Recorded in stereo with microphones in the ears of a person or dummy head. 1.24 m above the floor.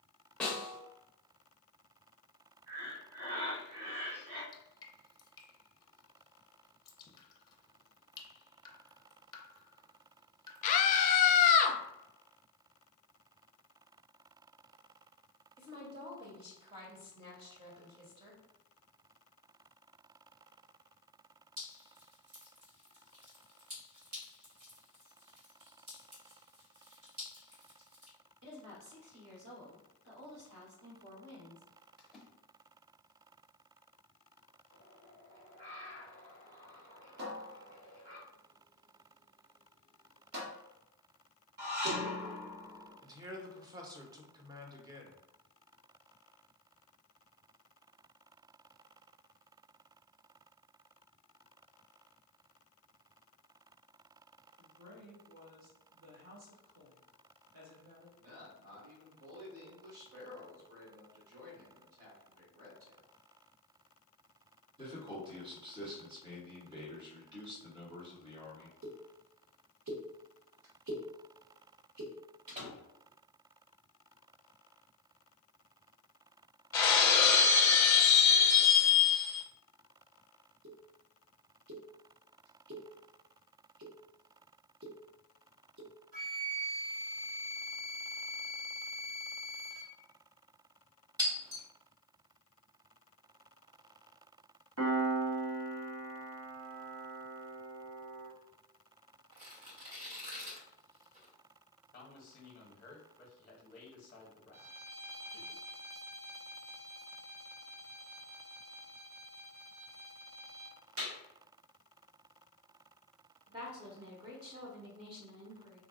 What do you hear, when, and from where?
0.4 s a snare drum: 10° left (ahead or behind), 0.9 m
2.7 s breathing: 85° right, 1.6 m
4.5 s dripping: 25° left (ahead or behind), 0.7 m
10.6 s a scream: 40° left (ahead or behind), 0.6 m
15.6 s a woman speaking: 25° right (ahead or behind), 0.9 m
21.6 s dripping: 50° right (ahead or behind), 1.7 m
28.4 s a woman speaking: 70° right (ahead or behind), 1.4 m
32.0 s a splash: centre (ahead or behind), 0.9 m
34.7 s a bird: 60° right (ahead or behind), 1.5 m
37.2 s a cupboard door: 60° right (ahead or behind), 0.9 m
41.6 s dishes clattering: 60° right (ahead or behind), 1.2 m
43.0 s a man speaking: 20° right (ahead or behind), 0.8 m
54.6 s a woman speaking: 80° right, 1.8 m
58.2 s a man speaking: 80° right, 1.7 m
64.8 s a man speaking: 30° right (ahead or behind), 1.1 m
68.8 s a pop: 70° right (ahead or behind), 1.3 m
72.5 s a door slam: 40° right (ahead or behind), 1.0 m
76.7 s breaking glass: 15° left (ahead or behind), 0.8 m
80.6 s a pop: 55° right (ahead or behind), 0.9 m
86.1 s a flute: 65° right (ahead or behind), 1.7 m
91.2 s breaking glass: 20° right (ahead or behind), 0.8 m
94.8 s a piano: 70° right (ahead or behind), 0.8 m
99.3 s tearing paper: 40° right (ahead or behind), 0.7 m
101.9 s a man speaking: 30° left (ahead or behind), 0.8 m
104.5 s a violin: 35° right (ahead or behind), 0.5 m
111.0 s a clap: 65° right (ahead or behind), 1.2 m
113.5 s a woman speaking: 25° right (ahead or behind), 0.7 m